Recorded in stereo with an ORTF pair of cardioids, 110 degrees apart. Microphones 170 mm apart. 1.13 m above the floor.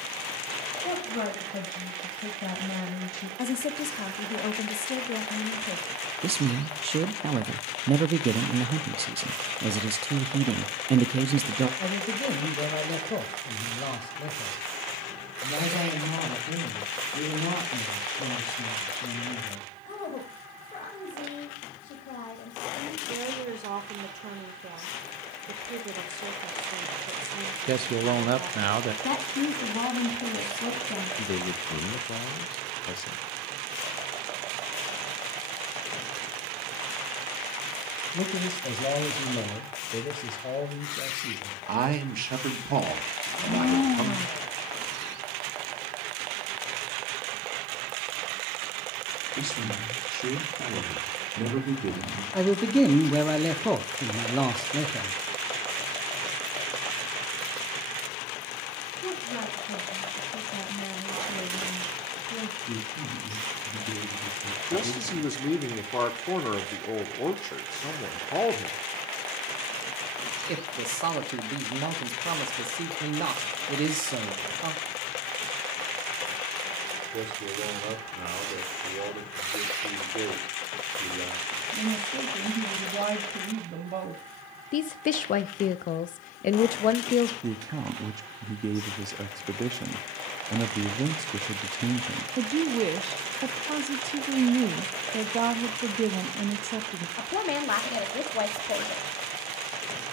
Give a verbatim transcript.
What right person could take that man into? As he sipped his coffee, he opened a still blackening paper. This meal should, however, never be given in the hunting season, as it is too heating and occasions the dog. I will begin where I left off in the last letter. And as I am now at England, we will not know when I smell in England. Oh, Phronsie, she cried, and spent barriers off in the turning point. The pivoted circle seemed. Guess you'll own up now that. That huge revolving pillar slipped down. They would clean the flowers? I see. Look at us as long as you know it, for this is all we shall see. I am Shepherd Paul, and I have come. This man should, however, never be given. I will begin where I left off in my last letter. What right person took that man Just as he was leaving the far corner of the old orchard, someone called him. If the solitude these mountains promise deceive me not, it is so. Huh? Guess you're long up now that the water can get through gates. In the station, he was obliged to read them both. These fishwife vehicles, in which one feels the account which he gave of his expedition, and of the events which had detained him. I do wish, I positively knew, that God had forgiven and accepted it. A poor man laughing at his wife's portrait.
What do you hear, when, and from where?
0.8 s a woman speaking: 60° left, 1.6 m
3.4 s a woman speaking: 60° left, 0.8 m
6.2 s a man speaking: 35° right, 0.5 m
11.8 s a man speaking: 50° left, 1.2 m
15.4 s a man speaking: 70° left, 2 m
19.9 s a woman speaking: 70° left, 1.7 m
23.1 s a woman speaking: 50° right, 1.1 m
27.7 s a man speaking: 60° right, 0.6 m
29.0 s a woman speaking: 60° left, 1.7 m
31.2 s a man speaking: 60° left, 0.5 m
38.1 s a man speaking: 55° left, 1.3 m
41.7 s a man speaking: 60° right, 0.9 m
43.3 s a blender: 40° left, 0.7 m
49.4 s a man speaking: 60° right, 1.2 m
52.3 s a man speaking: straight ahead, 0.6 m
59.0 s a woman speaking: 70° left, 2.5 m
62.7 s a man speaking: 65° left, 2 m
64.7 s a man speaking: 20° left, 0.7 m
70.5 s a man speaking: 60° right, 0.9 m
77.1 s a man speaking: 65° right, 1.3 m
81.7 s a woman speaking: 55° right, 1.6 m
84.7 s a woman speaking: 55° left, 0.5 m
87.4 s a man speaking: 20° right, 0.6 m
92.4 s a woman speaking: 40° right, 0.6 m
97.2 s a woman speaking: 55° left, 0.9 m